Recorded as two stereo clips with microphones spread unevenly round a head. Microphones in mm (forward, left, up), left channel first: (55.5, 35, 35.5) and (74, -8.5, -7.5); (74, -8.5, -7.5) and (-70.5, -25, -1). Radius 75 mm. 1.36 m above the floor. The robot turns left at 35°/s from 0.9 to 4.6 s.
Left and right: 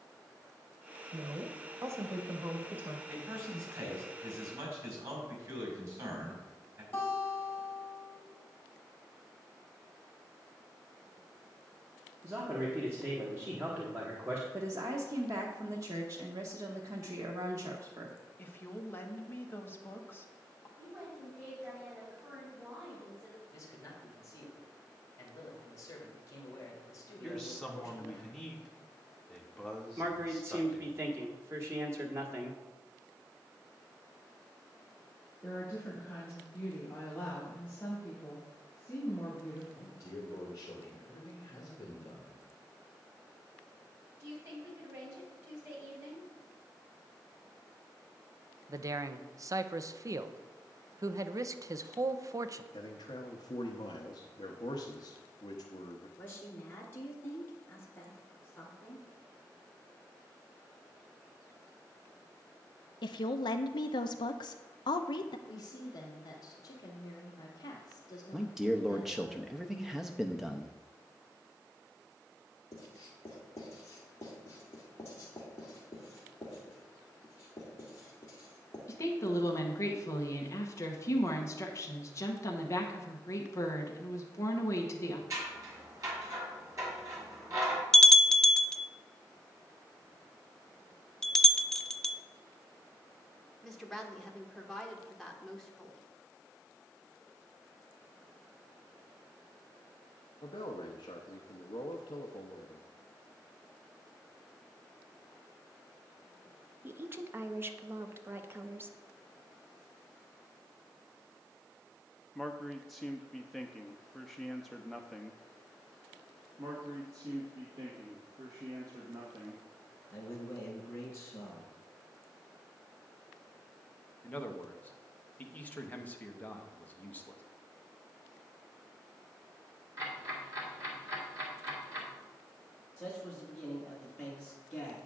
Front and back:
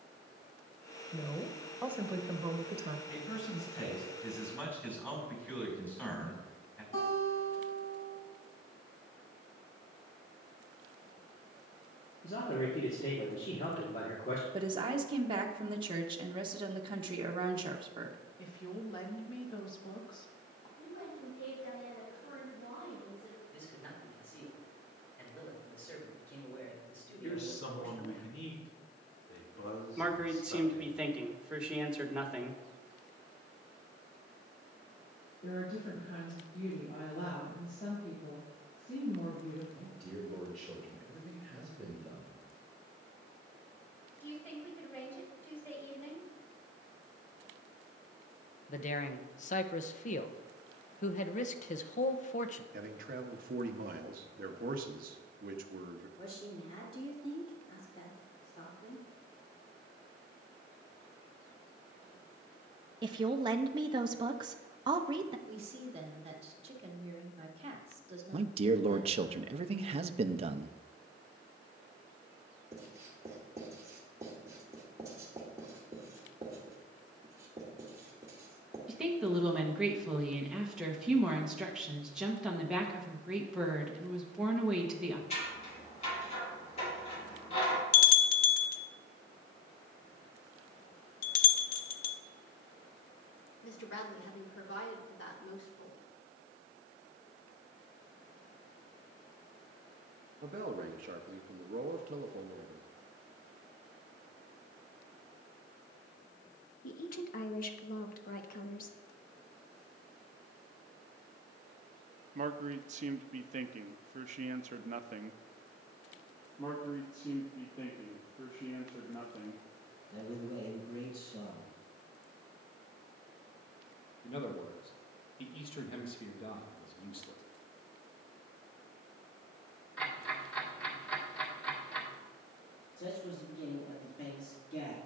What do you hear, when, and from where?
1.1 s a woman speaking: 65° right, 1.0 m; by 3.0 s 130° right, 1.0 m
3.1 s a man speaking: 20° right, 5 m; by 6.8 s 75° right, 5 m
6.9 s a guitar: 55° left, 5 m
12.2 s a man speaking: 35° right, 1.6 m
14.5 s a woman speaking: 115° right, 0.9 m
18.4 s a woman speaking: 70° left, 1.4 m
20.8 s a woman speaking: 10° right, 4.5 m
23.5 s a man speaking: 85° left, 3 m
27.2 s a man speaking: 25° left, 2.5 m
30.0 s a man speaking: 90° right, 1.5 m
35.4 s a woman speaking: 55° left, 2.5 m
39.7 s a man speaking: 90° left, 2.5 m
44.2 s a woman speaking: 70° right, 4.5 m
48.7 s a man speaking: 30° right, 0.7 m
52.7 s a man speaking: 150° left, 0.8 m
56.2 s a woman speaking: 65° left, 3 m
63.0 s a woman speaking: 125° left, 0.5 m
65.5 s a woman speaking: 130° left, 1.4 m
68.3 s a man speaking: 125° right, 0.5 m
72.7 s writing: 115° left, 2 m
78.9 s a woman speaking: 100° left, 1.0 m
85.3 s scissors: 40° right, 5 m
87.9 s a bell: 40° left, 0.6 m
93.6 s a woman speaking: 20° left, 2.0 m
100.4 s a man speaking: 145° left, 0.7 m
106.8 s a woman speaking: 25° right, 1.1 m
112.3 s a man speaking: 135° right, 0.6 m
116.6 s a man speaking: 60° right, 1.4 m
120.1 s a man speaking: 65° left, 4 m
124.2 s a man speaking: 65° left, 1.1 m
130.0 s ticking: 75° right, 1.9 m
133.0 s a man speaking: 45° left, 2 m